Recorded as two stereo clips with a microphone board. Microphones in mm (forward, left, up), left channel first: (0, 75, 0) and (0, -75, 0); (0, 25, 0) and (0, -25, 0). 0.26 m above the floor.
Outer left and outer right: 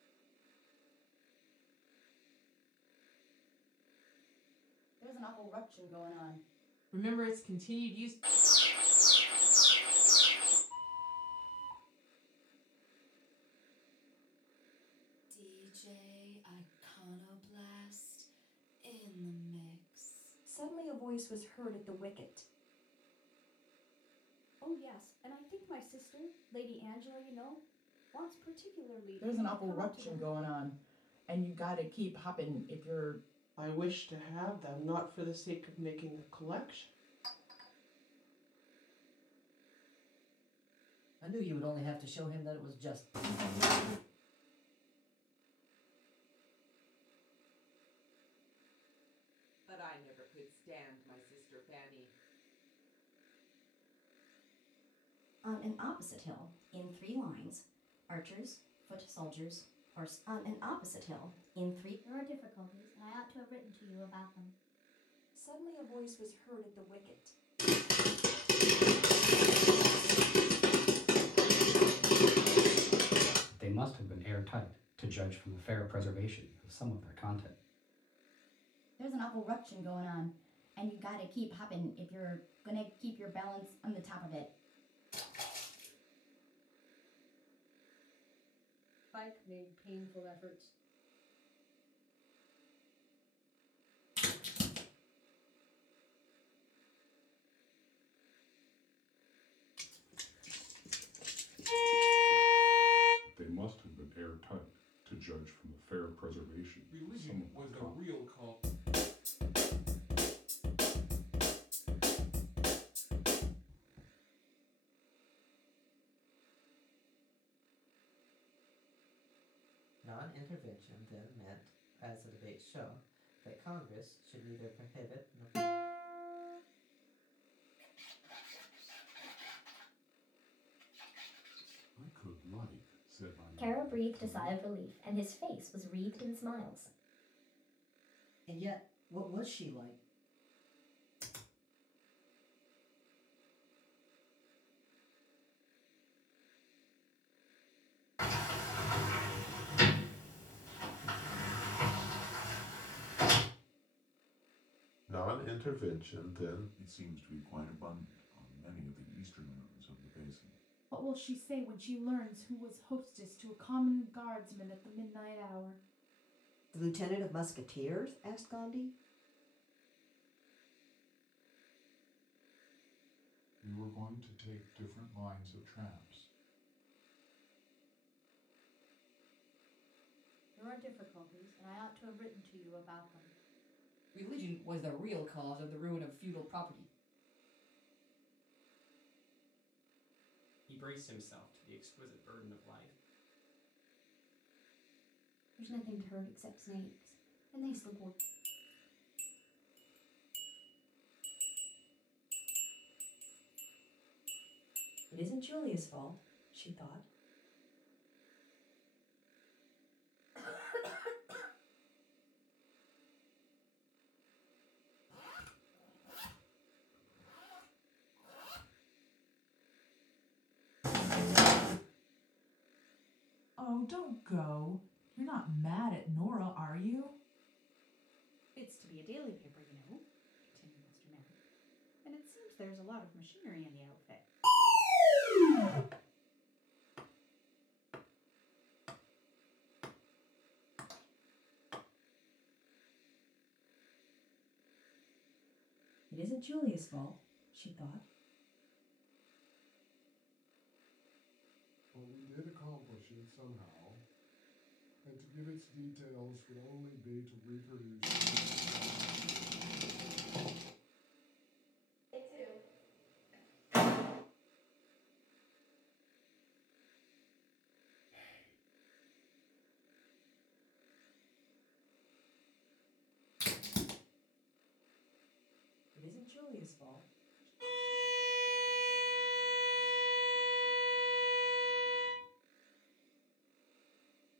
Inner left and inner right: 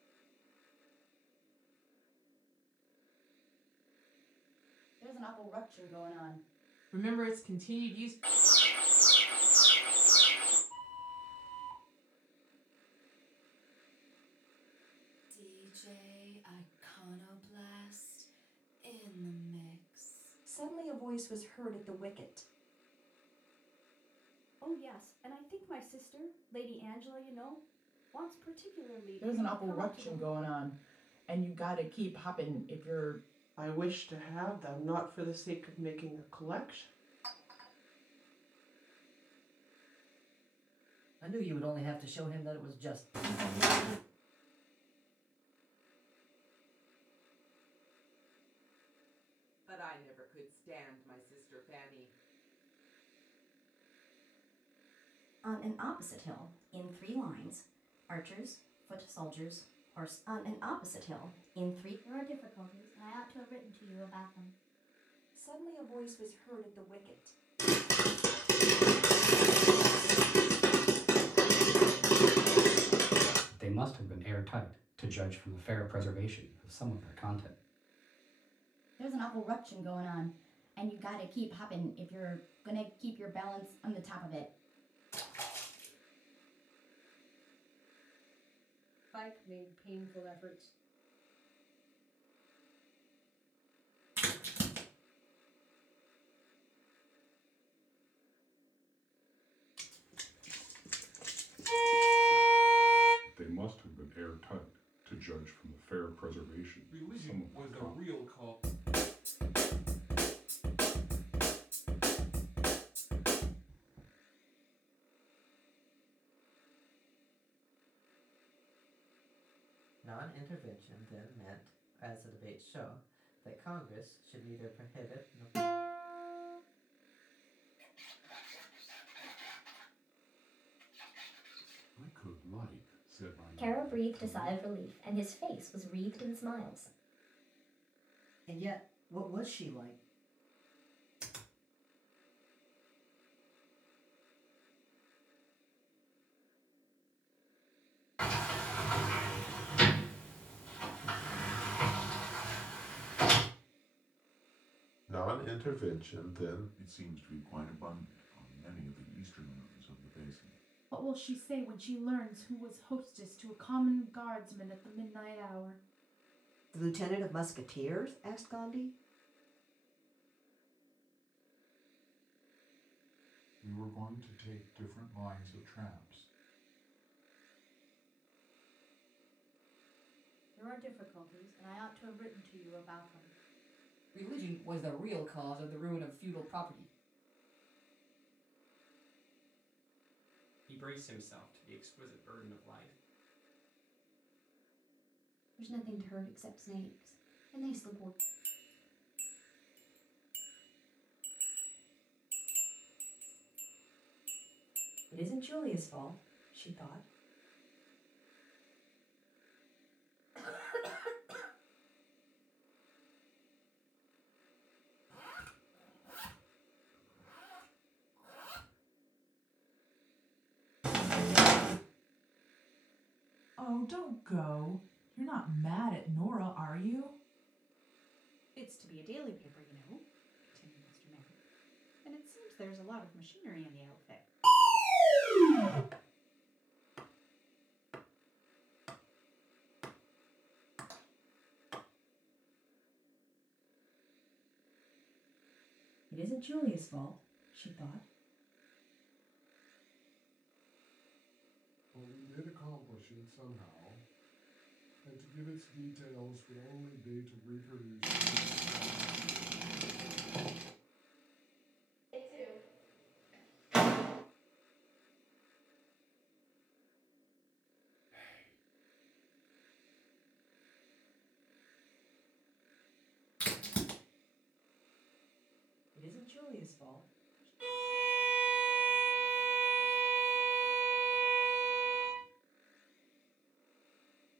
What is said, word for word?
There's an awful rupture going on. Remember its continued use. D J Iconoblast in the mix. Suddenly a voice was heard at the wicket. Oh yes, and I think my sister, Lady Angela, you know, wants particularly... There's an awful eruption going on, and you gotta keep hopping if you're... I wish to have them, not for the sake of making a collection. I knew you would only have to show him that it was just... But I never could stand my sister Fanny. On an opposite hill, in three lines, archers, foot soldiers, horse. On an opposite hill, in three... There are difficulties, and I ought to have written to you about them. Suddenly a voice was heard at the wicket. They must have been airtight, to judge from the fair preservation of some of their content. There's an awful eruption going on, and you gotta keep hopping if you're gonna keep your balance on the top of it. Pike made painful efforts. They must have been airtight, to judge from the fair preservation. Religion was the real call. Non-intervention then meant, as the debates show, that Congress should neither prohibit nor... I could like, said my... Kara breathed a sigh of relief, and his face was wreathed in smiles. And yet, what was she like? Non-intervention, then... It seems to be quite abundant on many of the eastern mountains of the basin. What will she say when she learns who was hostess to a common guardsman at the midnight hour? The lieutenant of musketeers? Asked Gandhi. We were going to take different lines of traps. There are difficulties, and I ought to have written to you about them. Religion was the real cause of the ruin of feudal property. He braced himself to the exquisite burden of life. There's nothing to hurt except snakes, and they slip away. It isn't Julia's fault, she thought. Oh, don't go. You're not mad at Nora, are you? It's to be a daily paper, you know, continued Mister Merrick. And it seems there's a lot of machinery in the outfit. It isn't Julia's fault, she thought. Well, we did accomplish it somehow, and to give its details would only be to reproduce. It too. It isn't Julia's fault.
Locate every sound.
5.0 s a woman speaking: 25° left (ahead or behind), 1.2 m; by 6.5 s 20° right (ahead or behind), 1.2 m
6.9 s a woman speaking: 40° right (ahead or behind), 1.8 m
8.2 s an alarm: 30° left (ahead or behind), 0.7 m
10.7 s a flute: 5° right (ahead or behind), 0.8 m
15.3 s a woman speaking: 40° right (ahead or behind), 2.0 m
20.5 s a woman speaking: 10° left (ahead or behind), 1.0 m
24.6 s a woman speaking: 30° left (ahead or behind), 1.1 m
29.2 s a woman speaking: 20° right (ahead or behind), 0.9 m
33.6 s a woman speaking: 40° right (ahead or behind), 1.6 m
37.2 s a clink: 55° right (ahead or behind), 1.7 m
41.2 s a man speaking: 35° right (ahead or behind), 1.1 m
43.1 s a crack: 20° right (ahead or behind), 1.5 m
49.7 s a woman speaking: 35° right (ahead or behind), 1.9 m
55.4 s a woman speaking: 45° right (ahead or behind), 1.5 m
60.3 s a woman speaking: 25° right (ahead or behind), 1.5 m
62.0 s a woman speaking: 30° left (ahead or behind), 1.4 m
65.3 s a woman speaking: 35° left (ahead or behind), 1.1 m
67.6 s a pop: 80° left, 0.9 m
73.5 s a man speaking: 5° left (ahead or behind), 1.1 m
79.0 s a woman speaking: 5° left (ahead or behind), 1.4 m
85.1 s a splash: 70° left (ahead or behind), 0.9 m
89.1 s a woman speaking: 10° right (ahead or behind), 0.9 m
94.2 s a crack: 50° right (ahead or behind), 1.7 m
99.8 s running footsteps: 10° left (ahead or behind), 0.9 m; by 102.5 s 60° left (ahead or behind), 0.9 m
101.7 s a violin: 50° right (ahead or behind), 1.4 m
103.2 s a man speaking: 35° right (ahead or behind), 1.1 m
106.9 s a man speaking: 30° right (ahead or behind), 1.8 m
108.6 s a snare drum: 45° left (ahead or behind), 1.1 m
113.7 s chewing: 25° right (ahead or behind), 0.9 m
120.0 s a man speaking: 35° right (ahead or behind), 1.8 m
125.5 s a guitar: centre (ahead or behind), 0.8 m
127.8 s a squeak: 15° left (ahead or behind), 1.2 m
132.0 s a man speaking: 25° right (ahead or behind), 1.7 m
133.6 s a woman speaking: 15° right (ahead or behind), 1.0 m
138.5 s a man speaking: 45° right (ahead or behind), 2.0 m
141.2 s a finger snap: 15° right (ahead or behind), 1.1 m
148.2 s a sliding door: 20° left (ahead or behind), 1.1 m
155.1 s a man speaking: 10° left (ahead or behind), 1.3 m
156.8 s a man speaking: 20° right (ahead or behind), 1.2 m
160.9 s a woman speaking: 15° right (ahead or behind), 1.7 m
166.7 s a woman speaking: 5° right (ahead or behind), 1.5 m
173.6 s a man speaking: 45° right (ahead or behind), 1.6 m
180.6 s a woman speaking: centre (ahead or behind), 0.9 m
184.1 s a man speaking: 45° right (ahead or behind), 1.6 m
190.7 s a man speaking: 30° left (ahead or behind), 1.5 m
195.6 s a woman speaking: 15° left (ahead or behind), 0.9 m
198.2 s a bell: 40° right (ahead or behind), 0.6 m
205.1 s a woman speaking: 35° left (ahead or behind), 1.2 m
210.3 s a cough: 15° right (ahead or behind), 0.9 m
215.1 s a zipper: 40° left (ahead or behind), 0.8 m
220.8 s a crack: 20° right (ahead or behind), 0.7 m
223.6 s a woman speaking: centre (ahead or behind), 1.3 m
228.6 s a woman speaking: 10° left (ahead or behind), 0.9 m
234.4 s crushing: 20° left (ahead or behind), 0.7 m
235.9 s chopping: 5° right (ahead or behind), 0.7 m
240.9 s tapping: 45° right (ahead or behind), 1.0 m
246.1 s a woman speaking: 25° left (ahead or behind), 1.9 m
251.9 s a man speaking: 15° right (ahead or behind), 1.5 m
258.0 s frying: 30° right (ahead or behind), 0.5 m
262.1 s a door slam: 15° right (ahead or behind), 0.6 m
268.1 s whispering: 45° left (ahead or behind), 1.3 m
273.4 s a crack: 25° left (ahead or behind), 1.5 m
275.9 s a woman speaking: 25° left (ahead or behind), 1.0 m
277.6 s a violin: 25° right (ahead or behind), 1.4 m